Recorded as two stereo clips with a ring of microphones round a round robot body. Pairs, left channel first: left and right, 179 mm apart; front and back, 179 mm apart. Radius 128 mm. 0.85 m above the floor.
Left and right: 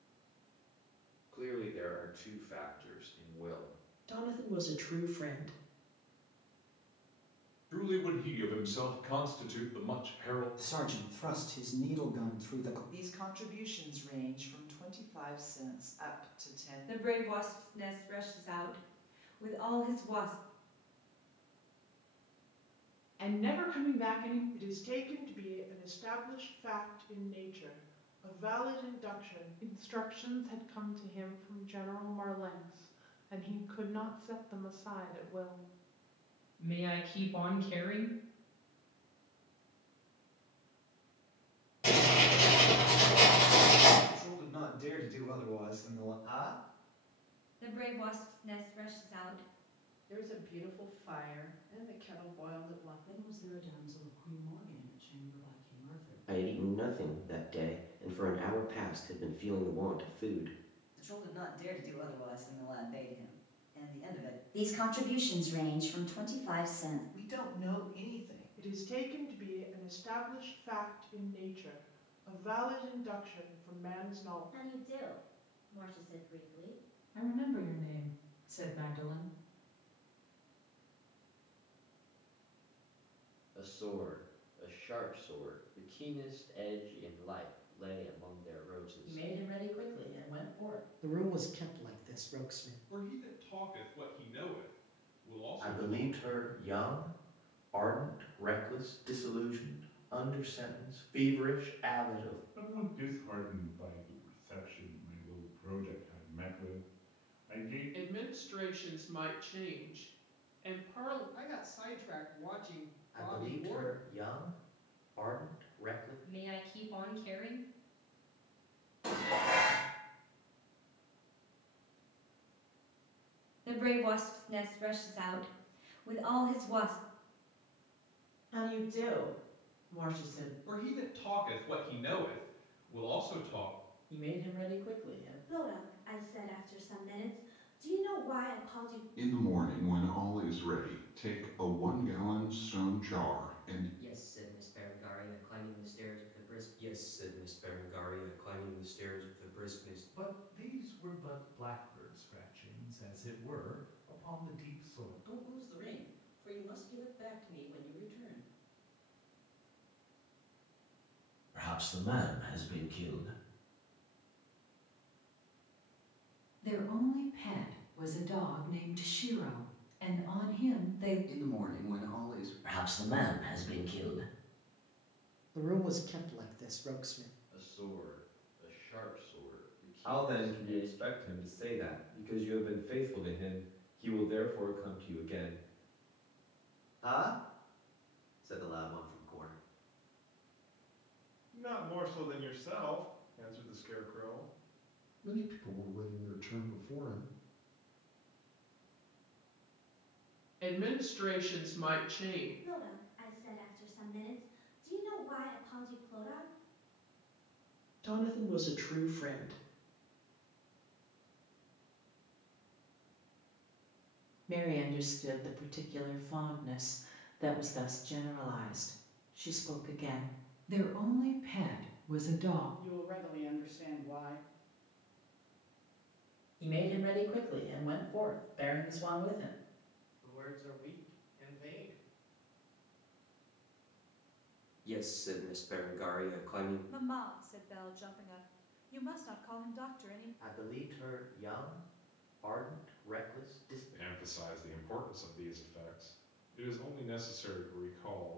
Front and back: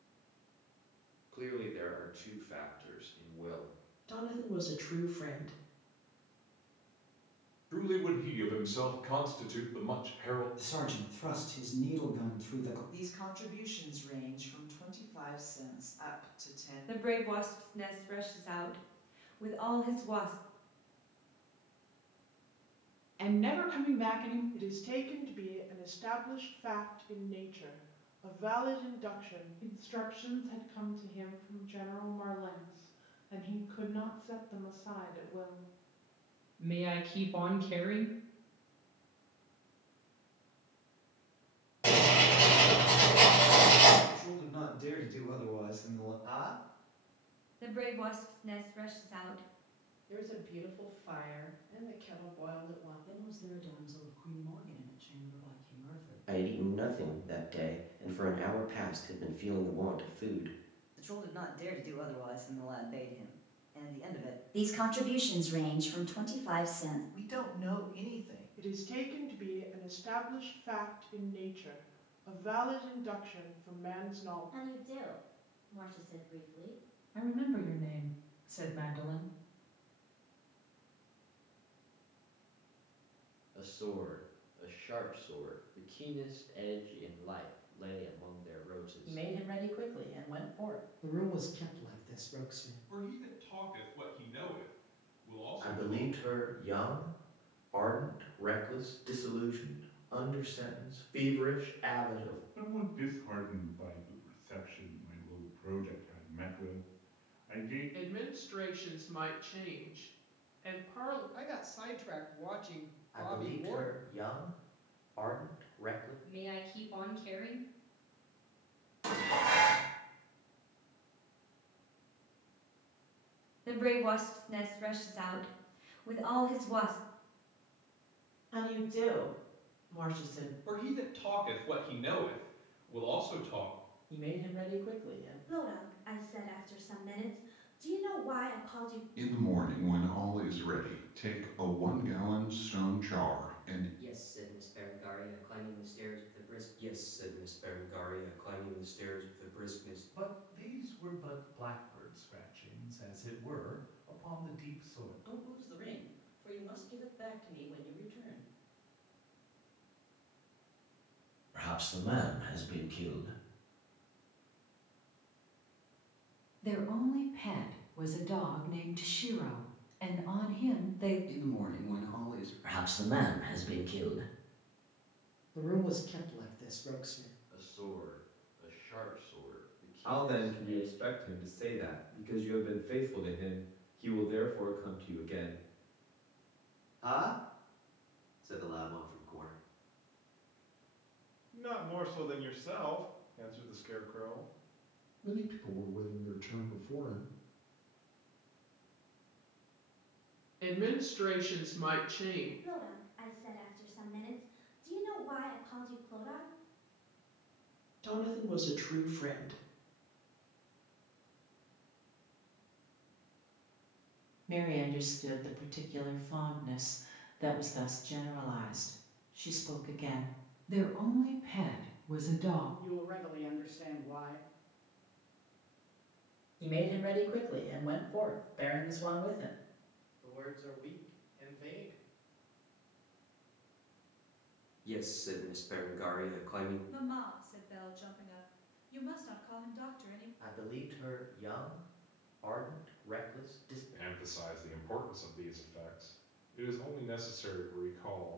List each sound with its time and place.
1.3 s a man speaking: 165° left, 0.6 m; by 3.8 s 120° left, 1.7 m
4.1 s a woman speaking: 85° right, 0.6 m
7.7 s a man speaking: 60° left, 1.0 m
10.6 s a man speaking: 35° left, 0.9 m
12.9 s a woman speaking: 20° right, 0.7 m
16.9 s a woman speaking: 80° left, 0.9 m
23.2 s a woman speaking: 135° left, 0.7 m
24.5 s a woman speaking: 160° left, 0.6 m
29.6 s a woman speaking: 10° right, 0.7 m
36.6 s a woman speaking: 115° left, 0.6 m
41.8 s writing: 75° left, 1.7 m
44.1 s a man speaking: 50° left, 1.3 m
46.2 s a man speaking: 115° left, 1.6 m
47.6 s a woman speaking: 105° left, 0.8 m
50.1 s a woman speaking: 160° right, 1.1 m
53.0 s a woman speaking: 85° left, 1.4 m
56.3 s a man speaking: 155° left, 0.8 m
61.0 s a man speaking: 105° left, 0.7 m
64.5 s a woman speaking: 90° left, 0.9 m
67.1 s a man speaking: 80° left, 1.2 m
68.6 s a woman speaking: 175° left, 0.6 m
74.5 s a woman speaking: 125° left, 0.8 m
77.1 s a woman speaking: 80° left, 1.6 m
83.5 s a man speaking: 175° left, 0.6 m
89.0 s a man speaking: 100° left, 1.5 m
91.0 s a man speaking: 65° right, 0.6 m
92.9 s a man speaking: 110° left, 1.8 m
95.6 s a man speaking: 150° right, 1.1 m
102.5 s a man speaking: 145° right, 1.2 m
107.9 s a woman speaking: 105° right, 0.6 m
111.3 s a woman speaking: 90° left, 0.9 m
113.1 s a man speaking: 75° left, 0.8 m
116.2 s a woman speaking: 55° left, 1.0 m
119.0 s dishes clattering: 175° right, 0.5 m
123.7 s a woman speaking: 100° right, 0.6 m
128.5 s a woman speaking: 70° left, 1.3 m
130.7 s a man speaking: 125° left, 1.4 m
134.1 s a man speaking: 150° right, 0.6 m
135.5 s a woman speaking: 85° left, 1.7 m
139.2 s a man speaking: 160° left, 0.8 m
144.0 s a man speaking: 130° left, 1.7 m
146.8 s a man speaking: 120° left, 1.6 m
150.1 s a man speaking: 115° left, 1.9 m
155.2 s a woman speaking: 75° left, 1.5 m
161.5 s a man speaking: 135° left, 1.3 m
166.6 s a woman speaking: 80° left, 1.5 m
171.3 s a man speaking: 35° left, 0.8 m
172.6 s a man speaking: 110° left, 0.7 m
175.6 s a man speaking: 40° right, 0.5 m
177.5 s a man speaking: 75° left, 1.8 m
180.0 s a man speaking: 155° right, 1.2 m
187.0 s a man speaking: 115° left, 1.3 m
191.5 s a man speaking: 155° right, 0.7 m
195.2 s a man speaking: 115° left, 1.8 m
200.6 s a woman speaking: 165° right, 0.6 m
202.6 s a woman speaking: 80° left, 1.7 m
208.0 s a woman speaking: 135° left, 1.5 m
214.5 s a woman speaking: 170° right, 0.8 m
220.7 s a woman speaking: 110° right, 0.5 m
222.8 s a man speaking: 60° left, 1.3 m
226.6 s a man speaking: 65° left, 1.7 m
230.2 s a man speaking: 120° left, 1.6 m
234.8 s a man speaking: 50° left, 0.6 m
236.9 s a woman speaking: 15° left, 0.6 m
240.4 s a man speaking: 150° left, 0.9 m
243.9 s a man speaking: 70° left, 0.9 m